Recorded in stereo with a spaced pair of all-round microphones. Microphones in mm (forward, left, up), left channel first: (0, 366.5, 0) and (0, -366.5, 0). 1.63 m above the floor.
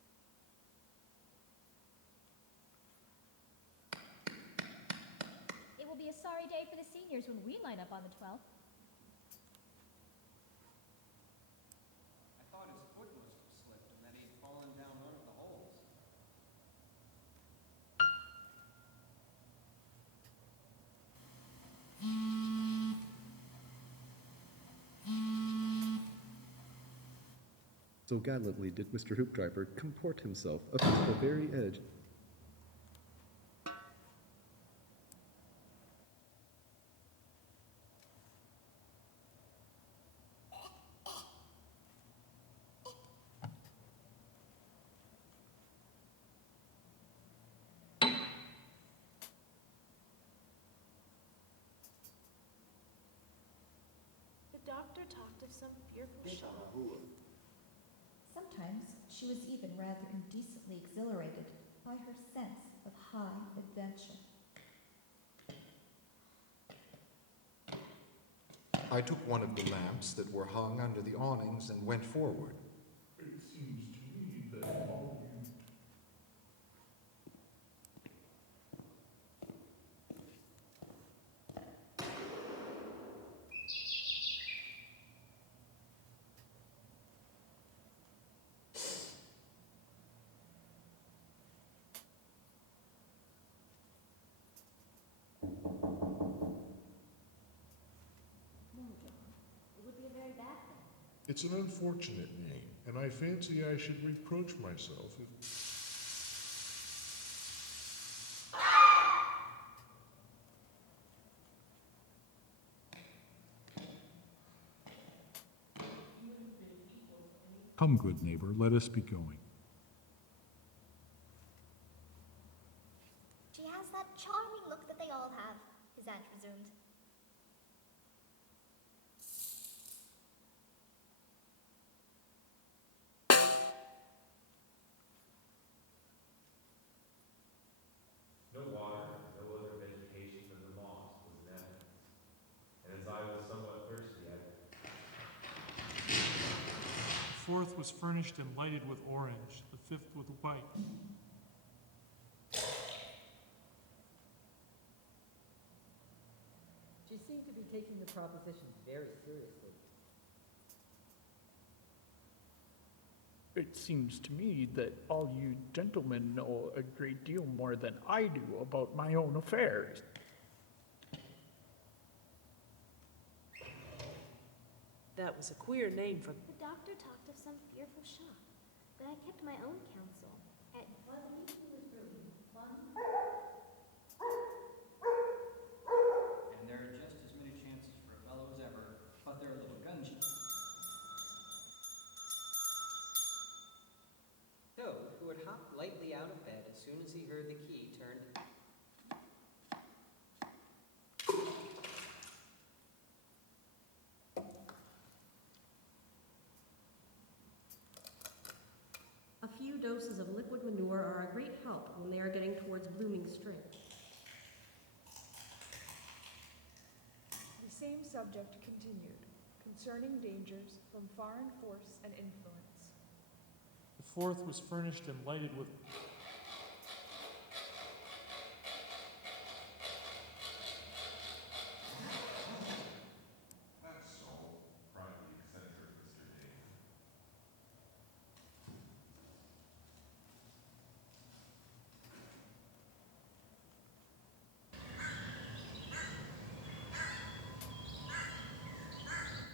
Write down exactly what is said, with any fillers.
It will be a sorry day for the seniors when we line up on the twelfth. I thought his foot must have slipped and then he'd fallen down one of the holes. So gallantly did Mister Hoopdriver comport himself up to the very edge. The doctor talked of some fearful shock. Sometimes she was even rather indecently exhilarated by her sense of high adventure. I took one of the lamps that were hung under the awnings and went forward. It seems to me that all you... It's an unfortunate name, and I fancy I should reproach myself if... Come, good neighbor, let us be going. She has that charming look that they all have, his aunt resumed. The fourth was furnished and lighted with orange, the fifth with white. She seemed to be taking the proposition very seriously. It seems to me that all you gentlemen know a great deal more than I do about my own affairs. That was a queer name for... The doctor talked of some fearful shock, but I kept my own counsel. At what he was really fun. And there are just as many chances for a fellow as ever, but they're a little gungy. Toad, who had hopped lightly out of bed as soon as he heard the key, turned... A few doses of liquid manure are a great help when they are getting towards blooming strength. The same subject continued, concerning dangers from foreign force and influence. The fourth was furnished and lighted with...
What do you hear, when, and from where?
3.9 s a clap: 75° right (ahead or behind), 1.9 m
5.8 s a woman speaking: 35° left (ahead or behind), 0.7 m
12.4 s a man speaking: 35° right (ahead or behind), 3 m
18.0 s a piano: 55° left (ahead or behind), 1.2 m
21.1 s a phone buzzing: 25° left (ahead or behind), 2.5 m
28.1 s a man speaking: 15° right (ahead or behind), 0.8 m
30.8 s a door slam: 60° right (ahead or behind), 7.5 m
33.7 s a snare drum: 20° right (ahead or behind), 0.9 m
40.5 s a cough: 55° left (ahead or behind), 2 m
43.0 s tape being pulled: 45° left (ahead or behind), 0.9 m
48.0 s a piano: 5° left (ahead or behind), 1.7 m
54.5 s a woman speaking: 60° right (ahead or behind), 1.5 m
56.2 s a man speaking: 70° right (ahead or behind), 1.5 m
58.3 s a woman speaking: 50° left (ahead or behind), 1.9 m
64.6 s footsteps: 45° right (ahead or behind), 4 m; by 69.8 s 25° right (ahead or behind), 1.7 m
68.9 s a man speaking: 75° left (ahead or behind), 1.6 m
73.2 s a man speaking: 85° right, 9.5 m
74.6 s a pop: 25° right (ahead or behind), 6.5 m
77.3 s footsteps: 20° left (ahead or behind), 1.9 m; by 81.7 s 45° left (ahead or behind), 3 m
82.0 s a gunshot: 5° right (ahead or behind), 6 m
83.5 s a bird: 85° left, 8 m
88.7 s breathing: 70° left (ahead or behind), 2 m
95.4 s knocking: 35° right (ahead or behind), 1.7 m
98.7 s a woman speaking: 10° left (ahead or behind), 3.5 m
101.3 s a man speaking: 60° left (ahead or behind), 1.6 m
105.4 s frying: 75° left (ahead or behind), 6.5 m
108.5 s a scream: 55° right (ahead or behind), 7.5 m
112.9 s footsteps: 30° right (ahead or behind), 4 m; by 115.9 s 25° right (ahead or behind), 5.5 m
116.1 s a woman speaking: 45° left (ahead or behind), 8.5 m
117.8 s a man speaking: 25° left (ahead or behind), 0.6 m
123.5 s a woman speaking: 45° right (ahead or behind), 1.7 m
129.2 s a dropped coin: 75° right (ahead or behind), 6 m
133.3 s a snare drum: 20° left (ahead or behind), 0.6 m
138.5 s a man speaking: 60° right (ahead or behind), 7.5 m
144.7 s tearing paper: 10° left (ahead or behind), 5 m
147.3 s a man speaking: 25° right (ahead or behind), 1.3 m
150.7 s a snare drum: 75° right (ahead or behind), 7 m
152.5 s a splash: centre (ahead or behind), 10 m
157.1 s a man speaking: 60° right (ahead or behind), 1.5 m
163.6 s a man speaking: 65° left (ahead or behind), 0.8 m
170.2 s footsteps: 35° left (ahead or behind), 2 m; by 171.2 s 30° left (ahead or behind), 3 m
173.5 s a drawer: 65° right (ahead or behind), 3 m
175.2 s a woman speaking: 85° right, 1.2 m
176.5 s a woman speaking: 75° left (ahead or behind), 1.4 m
181.1 s a woman speaking: 55° right (ahead or behind), 5 m
183.0 s a dog barking: 5° left (ahead or behind), 5 m
186.5 s a man speaking: 30° left (ahead or behind), 4.5 m
190.2 s a bell: 45° right (ahead or behind), 8.5 m
194.8 s a man speaking: 80° left, 2.5 m
198.3 s chopping: 35° right (ahead or behind), 1.1 m
201.2 s a splash: 80° left, 4.5 m
204.4 s dripping: 70° left (ahead or behind), 1.6 m
209.4 s a woman speaking: 20° right (ahead or behind), 2.5 m
213.7 s crushing: 70° right (ahead or behind), 7 m
217.6 s a woman speaking: 50° right (ahead or behind), 1.2 m
224.0 s a man speaking: 5° right (ahead or behind), 1.7 m
225.8 s an alarm clock: 55° right (ahead or behind), 7 m
231.8 s a zipper: 30° right (ahead or behind), 9 m
233.8 s a man speaking: 35° left (ahead or behind), 5 m
238.4 s a drawer: 65° left (ahead or behind), 8.5 m
244.7 s a bird: 55° right (ahead or behind), 3.5 m